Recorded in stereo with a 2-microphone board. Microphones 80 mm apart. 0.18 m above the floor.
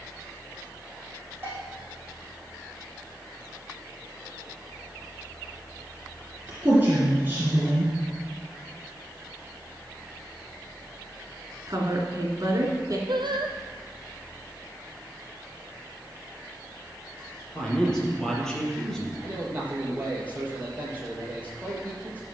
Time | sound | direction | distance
1.4 | dishes clattering | 25° right (ahead or behind) | 5.5 m
6.5 | a woman speaking | 25° right (ahead or behind) | 2.5 m
11.7 | a woman speaking | 50° right (ahead or behind) | 2.5 m
13.1 | singing | 80° right | 1.5 m
17.6 | a man speaking | 10° left (ahead or behind) | 4 m
19.2 | a man speaking | 20° right (ahead or behind) | 4 m